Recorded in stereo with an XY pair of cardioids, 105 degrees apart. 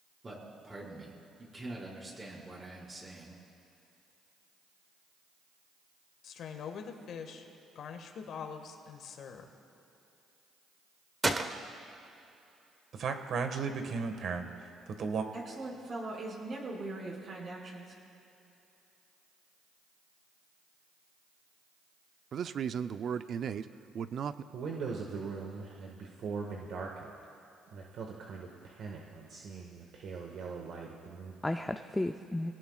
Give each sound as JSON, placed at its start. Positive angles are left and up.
{"t": 0.2, "sound": "a man speaking", "azimuth_deg": -25, "distance_m": 5.5}
{"t": 6.2, "sound": "a woman speaking", "azimuth_deg": 65, "distance_m": 1.7}
{"t": 11.2, "sound": "a gunshot", "azimuth_deg": -25, "distance_m": 1.0}
{"t": 12.9, "sound": "a man speaking", "azimuth_deg": -55, "distance_m": 1.6}
{"t": 15.3, "sound": "a woman speaking", "azimuth_deg": -45, "distance_m": 5.5}
{"t": 22.3, "sound": "a man speaking", "azimuth_deg": -50, "distance_m": 0.6}
{"t": 24.5, "sound": "a man speaking", "azimuth_deg": -60, "distance_m": 1.7}
{"t": 31.4, "sound": "a woman speaking", "azimuth_deg": 15, "distance_m": 0.5}